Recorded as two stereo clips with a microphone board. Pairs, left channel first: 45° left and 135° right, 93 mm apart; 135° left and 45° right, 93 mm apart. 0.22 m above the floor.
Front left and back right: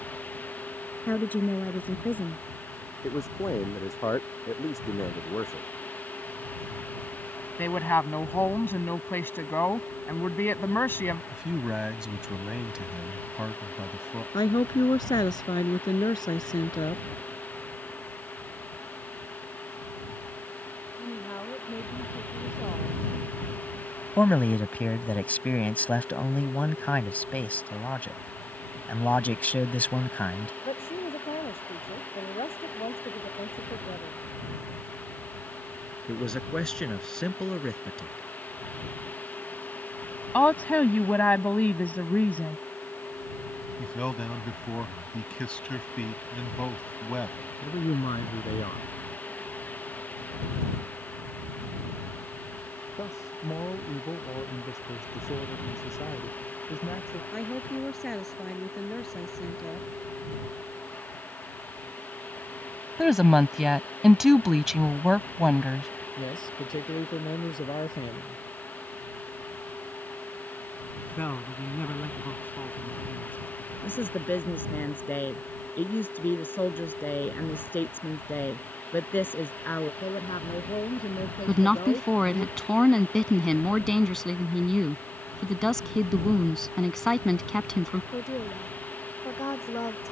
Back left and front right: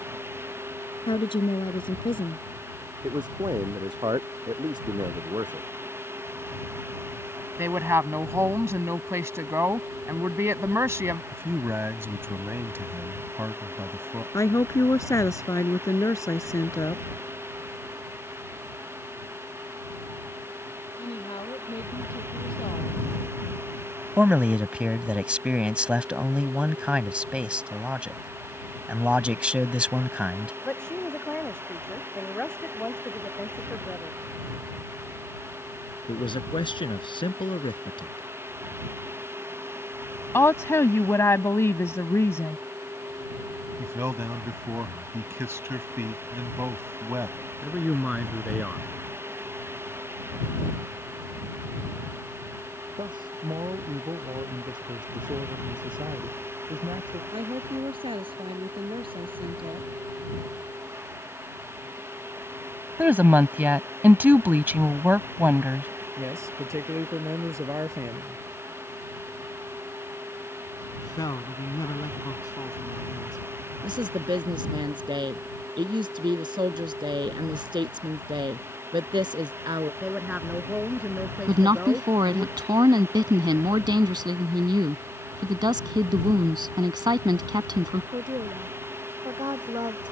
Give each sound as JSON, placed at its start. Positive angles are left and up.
{"t": 1.1, "sound": "a woman speaking", "azimuth_deg": 115}
{"t": 3.0, "sound": "a man speaking", "azimuth_deg": -10}
{"t": 7.6, "sound": "a woman speaking", "azimuth_deg": -5}
{"t": 11.3, "sound": "a man speaking", "azimuth_deg": -65}
{"t": 14.3, "sound": "a woman speaking", "azimuth_deg": 80}
{"t": 21.0, "sound": "a woman speaking", "azimuth_deg": 110}
{"t": 24.2, "sound": "a man speaking", "azimuth_deg": 10}
{"t": 30.6, "sound": "a woman speaking", "azimuth_deg": 55}
{"t": 36.1, "sound": "a man speaking", "azimuth_deg": 130}
{"t": 40.3, "sound": "a woman speaking", "azimuth_deg": 105}
{"t": 43.8, "sound": "a man speaking", "azimuth_deg": -20}
{"t": 47.6, "sound": "a man speaking", "azimuth_deg": 40}
{"t": 53.0, "sound": "a man speaking", "azimuth_deg": -10}
{"t": 57.3, "sound": "a woman speaking", "azimuth_deg": -40}
{"t": 63.0, "sound": "a woman speaking", "azimuth_deg": -55}
{"t": 66.2, "sound": "a man speaking", "azimuth_deg": 10}
{"t": 71.0, "sound": "a man speaking", "azimuth_deg": 110}
{"t": 73.8, "sound": "a woman speaking", "azimuth_deg": -20}
{"t": 80.0, "sound": "a woman speaking", "azimuth_deg": 30}
{"t": 81.5, "sound": "a woman speaking", "azimuth_deg": -40}
{"t": 88.1, "sound": "a woman speaking", "azimuth_deg": -10}